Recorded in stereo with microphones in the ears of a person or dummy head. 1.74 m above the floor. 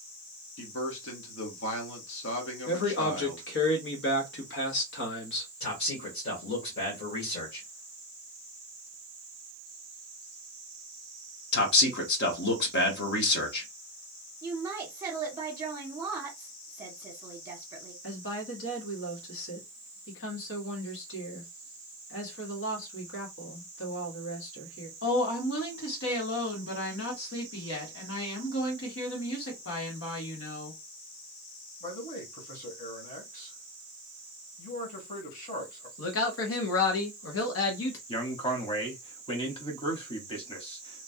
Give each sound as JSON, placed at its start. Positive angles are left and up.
{"t": 0.6, "sound": "a man speaking", "side_deg": 70, "distance_m": 1.0}
{"t": 2.7, "sound": "a man speaking", "side_deg": 60, "distance_m": 1.1}
{"t": 5.6, "sound": "a man speaking", "side_deg": 65, "distance_m": 1.4}
{"t": 11.5, "sound": "a man speaking", "side_deg": 55, "distance_m": 1.2}
{"t": 14.4, "sound": "a woman speaking", "side_deg": -25, "distance_m": 0.9}
{"t": 18.0, "sound": "a woman speaking", "side_deg": 70, "distance_m": 1.4}
{"t": 25.0, "sound": "a woman speaking", "side_deg": 75, "distance_m": 1.6}
{"t": 31.8, "sound": "a man speaking", "side_deg": 45, "distance_m": 1.4}
{"t": 36.0, "sound": "a man speaking", "side_deg": 75, "distance_m": 0.7}
{"t": 38.1, "sound": "a man speaking", "side_deg": 30, "distance_m": 1.0}